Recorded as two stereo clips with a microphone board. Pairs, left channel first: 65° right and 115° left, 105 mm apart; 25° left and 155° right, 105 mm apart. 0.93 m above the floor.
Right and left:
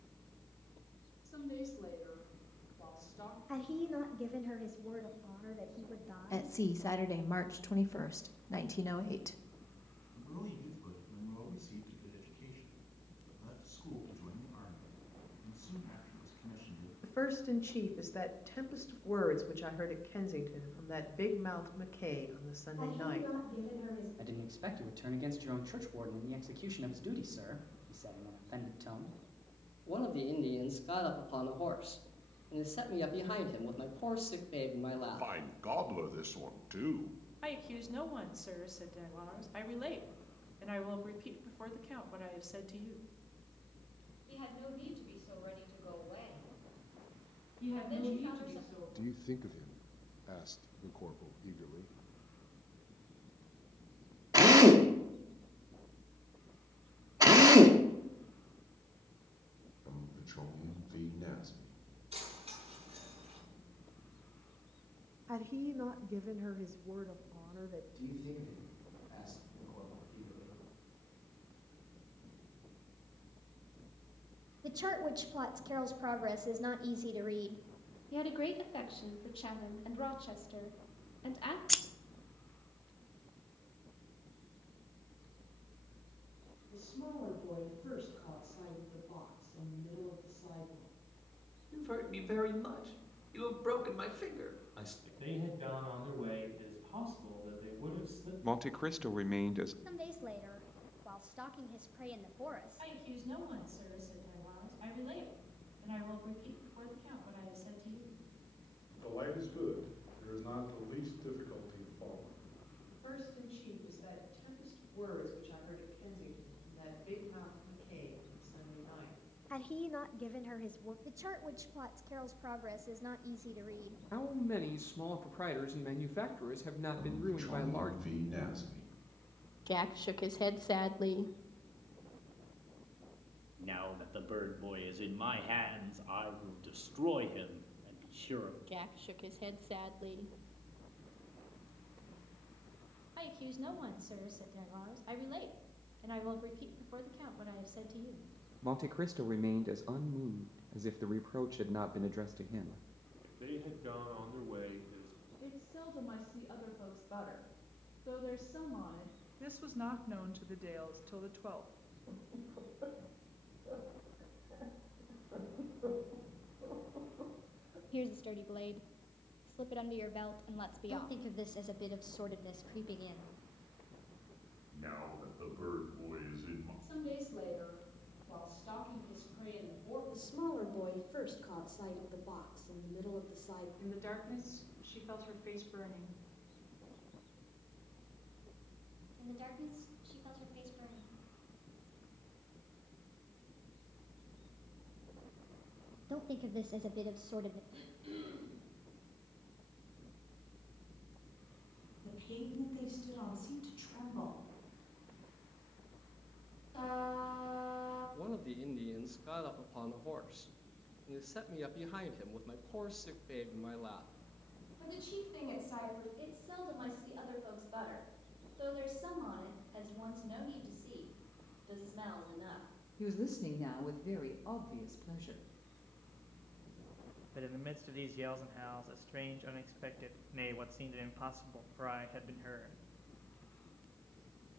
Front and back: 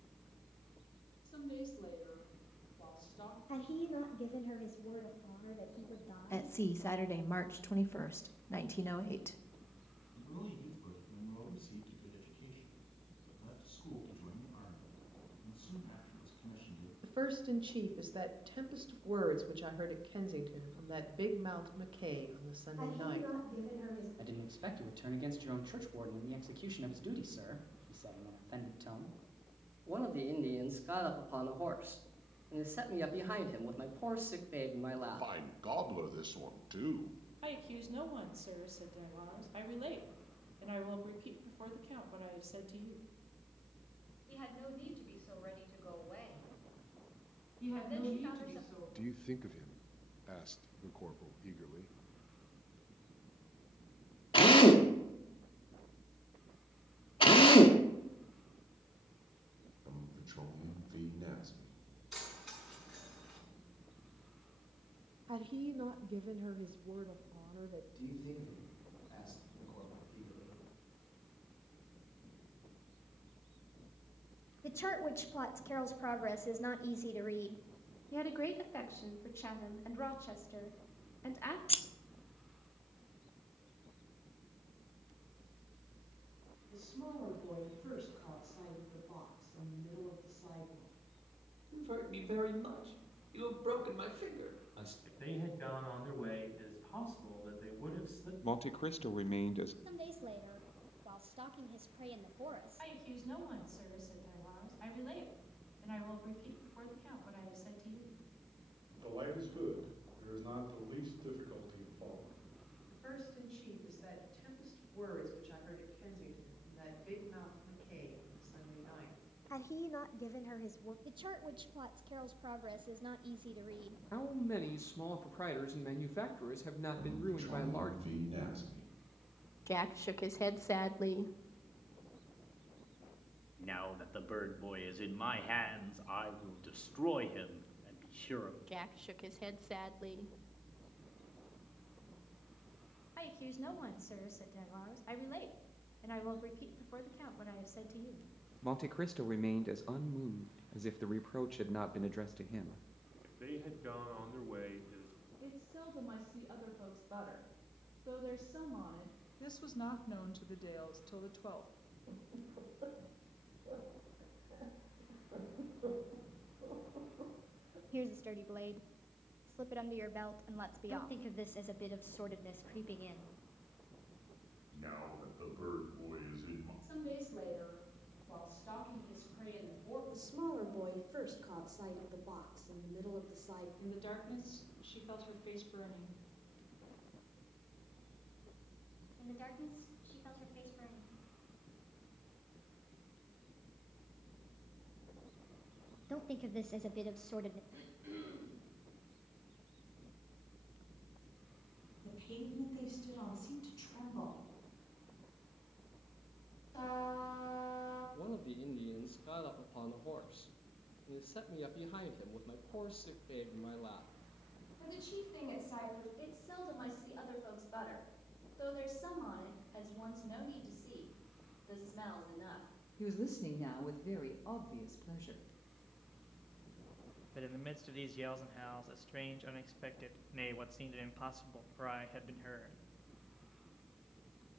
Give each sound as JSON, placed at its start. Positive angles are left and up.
{"t": 1.2, "sound": "a woman speaking", "azimuth_deg": -10, "distance_m": 3.0}
{"t": 3.5, "sound": "a woman speaking", "azimuth_deg": 25, "distance_m": 1.2}
{"t": 6.3, "sound": "a woman speaking", "azimuth_deg": -30, "distance_m": 1.0}
{"t": 10.2, "sound": "a man speaking", "azimuth_deg": -10, "distance_m": 5.5}
{"t": 17.0, "sound": "a woman speaking", "azimuth_deg": -130, "distance_m": 1.2}
{"t": 22.8, "sound": "a woman speaking", "azimuth_deg": -85, "distance_m": 5.5}
{"t": 24.2, "sound": "a man speaking", "azimuth_deg": 160, "distance_m": 1.9}
{"t": 29.9, "sound": "a man speaking", "azimuth_deg": -90, "distance_m": 1.5}
{"t": 35.0, "sound": "a man speaking", "azimuth_deg": 175, "distance_m": 1.2}
{"t": 37.4, "sound": "a woman speaking", "azimuth_deg": -160, "distance_m": 2.0}
{"t": 44.3, "sound": "a woman speaking", "azimuth_deg": -55, "distance_m": 4.0}
{"t": 47.6, "sound": "a woman speaking", "azimuth_deg": -65, "distance_m": 7.0}
{"t": 49.0, "sound": "a man speaking", "azimuth_deg": -55, "distance_m": 0.5}
{"t": 54.3, "sound": "a drill", "azimuth_deg": 60, "distance_m": 1.2}
{"t": 59.9, "sound": "a man speaking", "azimuth_deg": -115, "distance_m": 2.5}
{"t": 62.1, "sound": "keys jangling", "azimuth_deg": 115, "distance_m": 6.0}
{"t": 65.3, "sound": "a woman speaking", "azimuth_deg": 175, "distance_m": 0.7}
{"t": 68.0, "sound": "a man speaking", "azimuth_deg": -25, "distance_m": 8.5}
{"t": 74.6, "sound": "a woman speaking", "azimuth_deg": 80, "distance_m": 1.3}
{"t": 78.1, "sound": "a woman speaking", "azimuth_deg": -40, "distance_m": 1.8}
{"t": 81.7, "sound": "scissors", "azimuth_deg": 20, "distance_m": 0.6}
{"t": 86.7, "sound": "a woman speaking", "azimuth_deg": -65, "distance_m": 6.5}
{"t": 91.7, "sound": "a man speaking", "azimuth_deg": -155, "distance_m": 3.0}
{"t": 95.0, "sound": "a man speaking", "azimuth_deg": 95, "distance_m": 5.0}
{"t": 98.4, "sound": "a man speaking", "azimuth_deg": 25, "distance_m": 0.7}
{"t": 99.8, "sound": "a woman speaking", "azimuth_deg": -170, "distance_m": 1.0}
{"t": 102.8, "sound": "a woman speaking", "azimuth_deg": 110, "distance_m": 7.0}
{"t": 108.9, "sound": "a man speaking", "azimuth_deg": -115, "distance_m": 4.0}
{"t": 112.9, "sound": "a woman speaking", "azimuth_deg": -60, "distance_m": 7.5}
{"t": 119.5, "sound": "a woman speaking", "azimuth_deg": 0, "distance_m": 0.6}
{"t": 121.0, "sound": "a woman speaking", "azimuth_deg": 170, "distance_m": 0.6}
{"t": 124.1, "sound": "a man speaking", "azimuth_deg": -20, "distance_m": 0.8}
{"t": 127.0, "sound": "a man speaking", "azimuth_deg": -165, "distance_m": 4.5}
{"t": 129.7, "sound": "a woman speaking", "azimuth_deg": -30, "distance_m": 0.8}
{"t": 133.6, "sound": "a man speaking", "azimuth_deg": 100, "distance_m": 1.4}
{"t": 138.7, "sound": "a woman speaking", "azimuth_deg": 120, "distance_m": 0.7}
{"t": 143.2, "sound": "a woman speaking", "azimuth_deg": 85, "distance_m": 1.4}
{"t": 148.6, "sound": "a man speaking", "azimuth_deg": 110, "distance_m": 0.6}
{"t": 153.2, "sound": "a man speaking", "azimuth_deg": 135, "distance_m": 1.8}
{"t": 155.4, "sound": "a woman speaking", "azimuth_deg": -110, "distance_m": 1.7}
{"t": 159.4, "sound": "a woman speaking", "azimuth_deg": 45, "distance_m": 1.0}
{"t": 162.1, "sound": "laughter", "azimuth_deg": 175, "distance_m": 1.4}
{"t": 167.9, "sound": "a woman speaking", "azimuth_deg": -90, "distance_m": 0.9}
{"t": 170.9, "sound": "a woman speaking", "azimuth_deg": -40, "distance_m": 0.9}
{"t": 174.7, "sound": "a man speaking", "azimuth_deg": 155, "distance_m": 4.0}
{"t": 176.8, "sound": "a woman speaking", "azimuth_deg": -50, "distance_m": 7.5}
{"t": 180.1, "sound": "a woman speaking", "azimuth_deg": -105, "distance_m": 2.5}
{"t": 183.8, "sound": "a woman speaking", "azimuth_deg": -5, "distance_m": 2.5}
{"t": 189.2, "sound": "a woman speaking", "azimuth_deg": 95, "distance_m": 3.0}
{"t": 196.1, "sound": "a woman speaking", "azimuth_deg": 105, "distance_m": 0.6}
{"t": 197.7, "sound": "throat clearing", "azimuth_deg": 135, "distance_m": 5.5}
{"t": 202.0, "sound": "a woman speaking", "azimuth_deg": -30, "distance_m": 7.0}
{"t": 206.7, "sound": "a trumpet", "azimuth_deg": -30, "distance_m": 4.0}
{"t": 208.1, "sound": "a man speaking", "azimuth_deg": 20, "distance_m": 0.9}
{"t": 214.8, "sound": "a woman speaking", "azimuth_deg": -25, "distance_m": 6.0}
{"t": 216.2, "sound": "a woman speaking", "azimuth_deg": 85, "distance_m": 4.0}
{"t": 223.0, "sound": "a woman speaking", "azimuth_deg": -25, "distance_m": 1.2}
{"t": 227.3, "sound": "a man speaking", "azimuth_deg": 105, "distance_m": 0.6}